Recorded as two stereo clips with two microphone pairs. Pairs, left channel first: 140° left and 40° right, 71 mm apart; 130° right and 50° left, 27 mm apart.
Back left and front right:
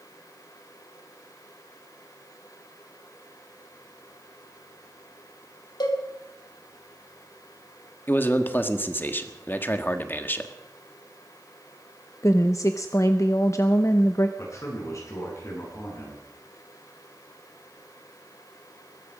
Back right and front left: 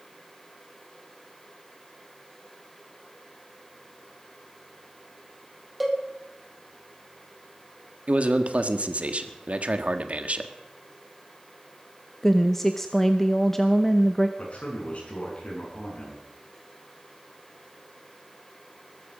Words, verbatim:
It was an unpleasant sensation, and I tried hard to banish it. "Goodness," exclaimed the old gentleman in the great. A tremulous joy came upon him.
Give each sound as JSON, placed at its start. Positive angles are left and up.
{"t": 5.8, "sound": "a cowbell", "azimuth_deg": 135, "distance_m": 2.0}
{"t": 8.1, "sound": "a man speaking", "azimuth_deg": 85, "distance_m": 1.5}
{"t": 12.2, "sound": "a woman speaking", "azimuth_deg": 150, "distance_m": 0.8}
{"t": 14.4, "sound": "a man speaking", "azimuth_deg": -175, "distance_m": 9.0}